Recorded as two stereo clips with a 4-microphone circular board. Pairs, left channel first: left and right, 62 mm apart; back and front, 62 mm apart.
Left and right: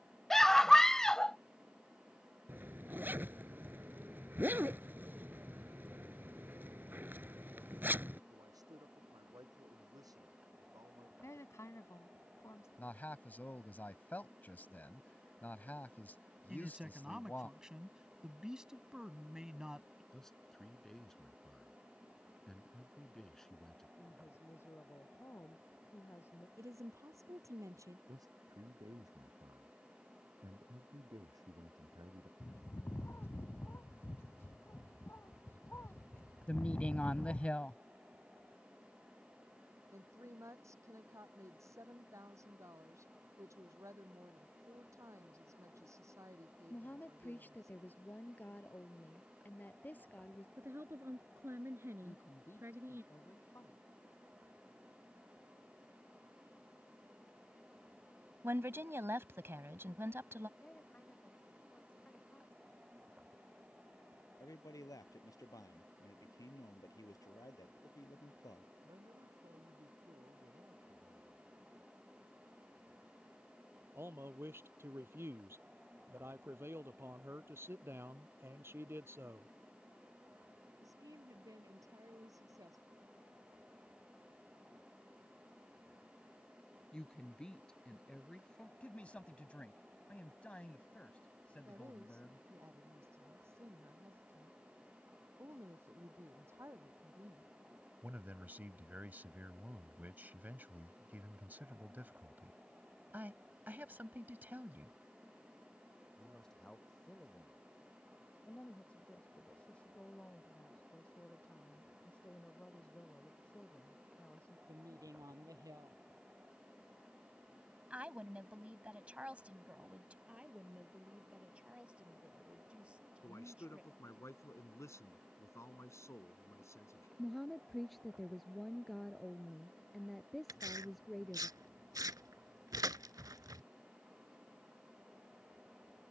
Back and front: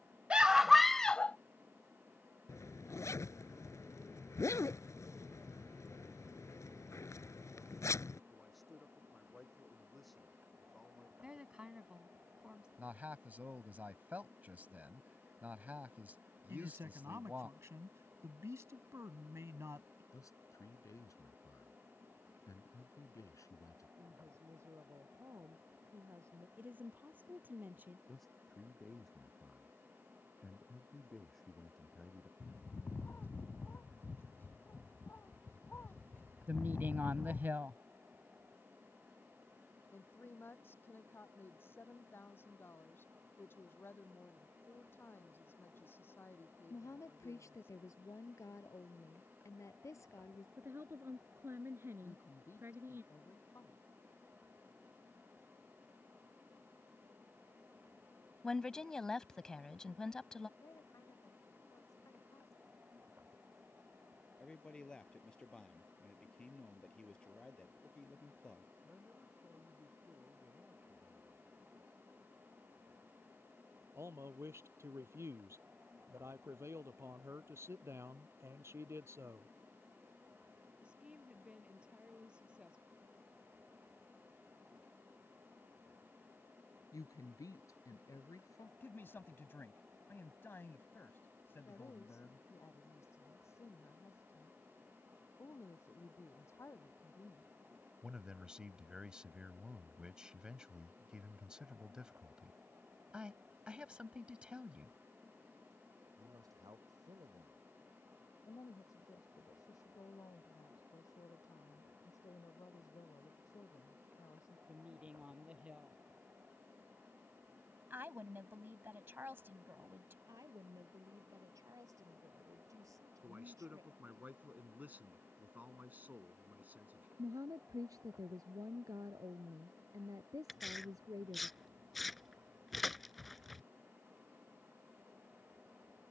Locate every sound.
0.3 s a scream: 20° left; by 1.4 s 155° left
2.5 s a zipper: 145° right
8.3 s a man speaking: 90° right
11.2 s a woman speaking: 70° left
12.8 s a man speaking: 45° left
16.5 s a man speaking: 15° right
20.1 s a man speaking: 170° left
24.0 s a woman speaking: 40° left
26.6 s a woman speaking: 60° right
28.1 s a man speaking: 95° right
32.4 s a bird: 135° left
36.5 s a woman speaking: 30° left
39.9 s a woman speaking: 125° right
46.7 s a woman speaking: 150° left
50.6 s a woman speaking: 45° right
52.0 s a woman speaking: 135° left
58.4 s a woman speaking: 105° right
60.6 s a woman speaking: 160° left
64.4 s a man speaking: 105° left
68.8 s a man speaking: 80° right
73.9 s a man speaking: 40° right
80.8 s a woman speaking: 70° right
86.9 s a woman speaking: 165° left
88.8 s a man speaking: 150° left
91.7 s a woman speaking: 140° right
98.0 s a man speaking: 65° right
103.1 s a woman speaking: 60° right
106.2 s a man speaking: 10° left
108.5 s a woman speaking: 160° left
114.7 s a woman speaking: 70° right
117.9 s a woman speaking: 35° right
120.3 s a woman speaking: 20° right
123.2 s a man speaking: 60° left
127.2 s a woman speaking: straight ahead
130.5 s tearing paper: 90° right